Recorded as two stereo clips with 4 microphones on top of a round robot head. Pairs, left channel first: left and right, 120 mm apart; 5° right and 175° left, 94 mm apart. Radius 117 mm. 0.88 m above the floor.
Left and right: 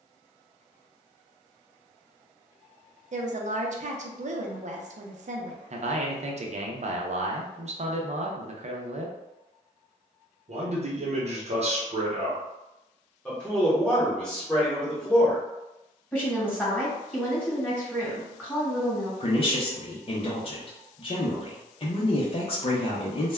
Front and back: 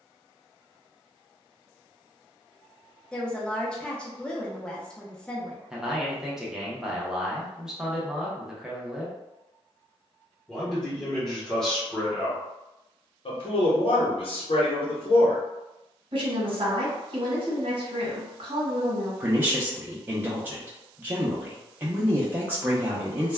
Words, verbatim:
There was a large patch of blue in the west when the sun went. Have I anything to gain by a lie? Responded Maud with a curling lip. Why did the image thus spread out? A pool of water was spreading over the floor. Pushing him aside, he went into the next room, calling Little Nell perniciously indulgent, generally, and when the effects break out in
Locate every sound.
3.1 s a woman speaking: 85° right, 0.6 m
5.7 s a man speaking: 100° right, 0.6 m
10.5 s a man speaking: 90° right, 0.9 m
13.2 s a man speaking: 10° left, 0.9 m
16.1 s a woman speaking: 175° left, 1.3 m
19.2 s a woman speaking: 110° left, 0.7 m